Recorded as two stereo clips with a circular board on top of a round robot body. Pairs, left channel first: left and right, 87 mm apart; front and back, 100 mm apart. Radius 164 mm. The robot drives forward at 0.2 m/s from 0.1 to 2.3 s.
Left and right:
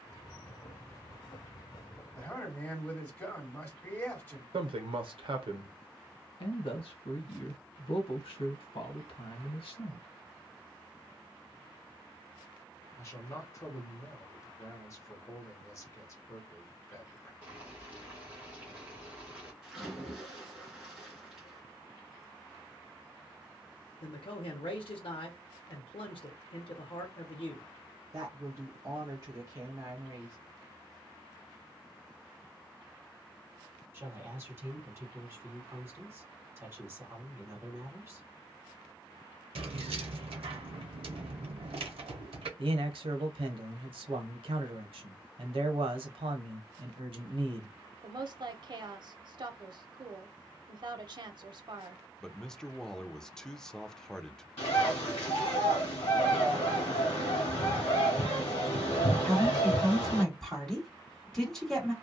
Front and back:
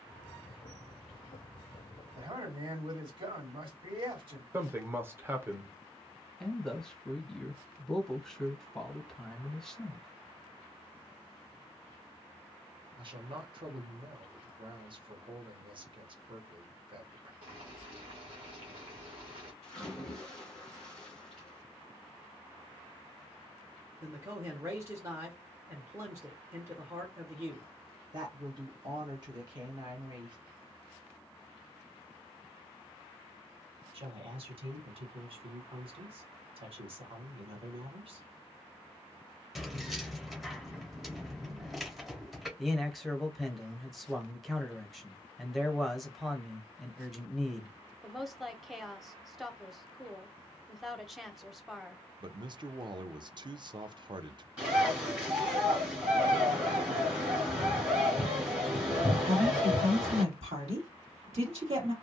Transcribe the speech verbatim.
The hunter man with his gun must be after me. Something must happen. And thus for a year, Bobo served Father Time and his son. I shall not trouble you now with grounds for holding this against Berkeley, Edward. Then the Kohen raised his knife and plunged it into the heart of the youth. That will do honor to the canine race. Shall I ascertain particulars for you, Constance, touching Sally and other matters? The inexorable pendulum had swung the counter direction, and there was upon me an urgent need. The most like chaos, stopless, cool, without a chance or spar. But Mister Waller was too soft-hearted to... Haven't you come to my party? Didn't you get my...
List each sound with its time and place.
2.1 s a man speaking: 155° left, 1.9 m
4.5 s a man speaking: 110° right, 0.7 m
6.4 s a man speaking: 85° left, 1.0 m
13.0 s a man speaking: 145° left, 0.9 m
17.4 s boiling: 155° right, 1.2 m
19.6 s a splash: 10° right, 0.7 m
24.0 s a man speaking: 115° left, 0.6 m
28.1 s a woman speaking: 140° right, 1.1 m
33.9 s a woman speaking: 150° right, 1.3 m
39.5 s keys jangling: 90° right, 0.5 m
42.6 s a man speaking: 90° right, 0.8 m
48.0 s a woman speaking: 90° right, 0.8 m
52.2 s a man speaking: 170° left, 0.5 m
54.6 s a bird: 100° left, 0.9 m
59.2 s a woman speaking: 175° left, 1.8 m